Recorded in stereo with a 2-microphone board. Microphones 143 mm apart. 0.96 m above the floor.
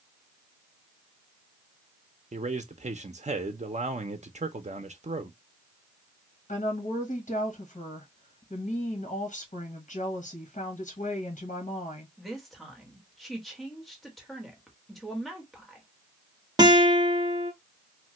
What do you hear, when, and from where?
2.3 s a man speaking: 55° right (ahead or behind), 0.5 m
6.5 s a woman speaking: 60° left (ahead or behind), 1.1 m
12.2 s a woman speaking: centre (ahead or behind), 1.3 m
16.6 s a guitar: 30° right (ahead or behind), 0.8 m